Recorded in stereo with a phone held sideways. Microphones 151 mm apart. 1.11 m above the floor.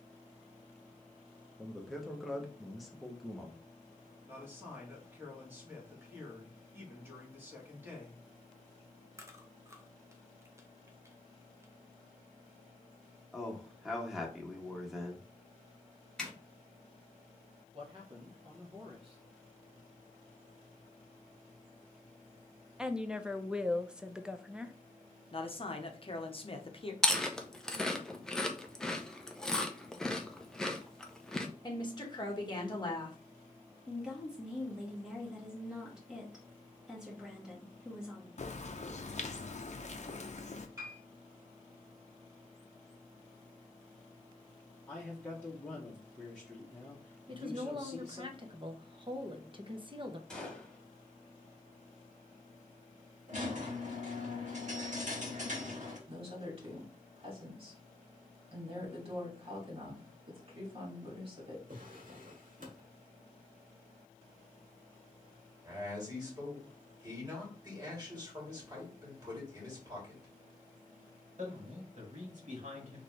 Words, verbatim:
from the Petrograd Municipal Duma. Not a sign of Carolyn Smith appeared even during the second day. Oh, how happy we were then. What happened on the Boris? And you never will, said the governor. Not a sign of Carolyn Smith appeared. And Mister Crow began to laugh. In God's name, Lady Mary, that is not it, answered Brandon, who was on. I have got the run of Queer Street now. It was no longer practicable wholly to conceal them. Those other two, peasants, and they're at the door of Kalganov with Trifon Borisovich. As he spoke, he knocked the ashes from his pipe and put it in his pocket. Suddenly, the reeds behind him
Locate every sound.
1.6 s a man speaking: centre (ahead or behind), 1.0 m
4.3 s a man speaking: 15° right (ahead or behind), 1.9 m
9.2 s chewing: 20° right (ahead or behind), 0.8 m
13.3 s a man speaking: centre (ahead or behind), 1.2 m
16.2 s a zipper: 5° left (ahead or behind), 1.5 m
17.7 s a man speaking: 35° right (ahead or behind), 1.0 m
22.8 s a woman speaking: 5° right (ahead or behind), 0.5 m
25.3 s a man speaking: 40° left (ahead or behind), 0.8 m
27.0 s chewing: 5° left (ahead or behind), 0.6 m
31.6 s a woman speaking: 30° left (ahead or behind), 1.3 m
33.9 s a woman speaking: 5° right (ahead or behind), 1.7 m
38.4 s a bird: 50° left (ahead or behind), 0.6 m
40.8 s a piano: 20° right (ahead or behind), 2.5 m
44.9 s a man speaking: 5° left (ahead or behind), 0.9 m
47.3 s a woman speaking: 35° right (ahead or behind), 0.7 m
50.3 s a gunshot: 5° left (ahead or behind), 2 m
53.3 s a squeak: 55° right (ahead or behind), 1.7 m
56.1 s a woman speaking: 40° right (ahead or behind), 2.5 m
61.7 s a drawer: 60° right (ahead or behind), 1.4 m
65.6 s a man speaking: 25° right (ahead or behind), 3 m
71.4 s a man speaking: 55° right (ahead or behind), 2 m